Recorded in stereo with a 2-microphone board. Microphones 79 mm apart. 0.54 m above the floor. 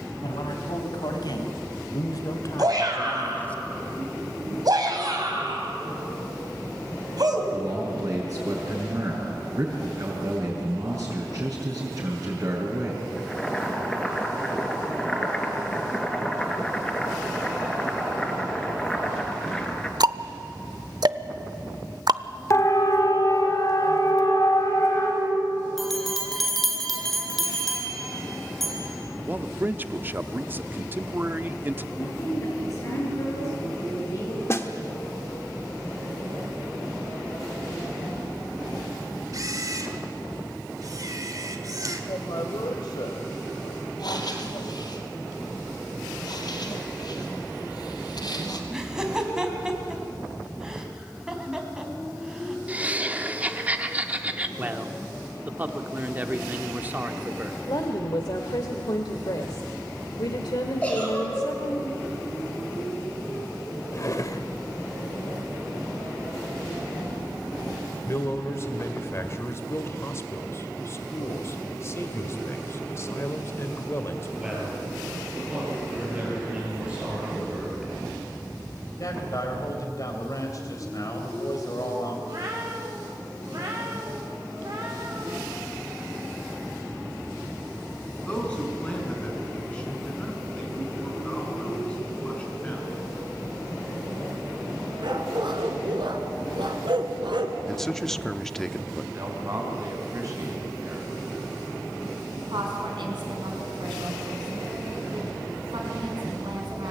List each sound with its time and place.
0.2 s a man speaking: 70° left (ahead or behind), 4 m; by 3.6 s 15° left (ahead or behind), 1.4 m
2.6 s a shout: 55° right (ahead or behind), 3.5 m
7.5 s a man speaking: 45° right (ahead or behind), 5.5 m
13.2 s boiling: 5° left (ahead or behind), 3 m
20.0 s ticking: 65° right (ahead or behind), 0.7 m
22.5 s a siren: 45° left (ahead or behind), 2 m
25.8 s a bell: centre (ahead or behind), 3.5 m
29.3 s a man speaking: 25° right (ahead or behind), 0.7 m
32.0 s a woman speaking: 40° left (ahead or behind), 9.5 m
34.5 s a snare drum: 35° left (ahead or behind), 1.3 m
39.3 s a camera shutter: 50° right (ahead or behind), 1.9 m
42.1 s a man speaking: 70° left (ahead or behind), 1.9 m
44.0 s breathing: 65° left (ahead or behind), 3 m
48.7 s laughter: 10° right (ahead or behind), 3.5 m
52.7 s laughter: 20° right (ahead or behind), 1.4 m
54.6 s a man speaking: 25° right (ahead or behind), 1.3 m
57.7 s a woman speaking: 65° left (ahead or behind), 1.5 m
60.8 s a giggle: 15° left (ahead or behind), 5 m
63.9 s a drawer: 45° left (ahead or behind), 0.9 m
68.0 s a man speaking: 35° left (ahead or behind), 1.9 m
74.4 s a man speaking: 15° right (ahead or behind), 9 m
79.0 s a man speaking: 45° left (ahead or behind), 3 m
82.3 s a cat meowing: 50° right (ahead or behind), 4 m
88.2 s a man speaking: 15° left (ahead or behind), 5.5 m
95.0 s a dog barking: 80° right, 1.6 m
97.7 s a man speaking: 5° left (ahead or behind), 0.7 m
99.1 s a man speaking: 45° right (ahead or behind), 4.5 m
102.4 s a woman speaking: 75° right (ahead or behind), 6 m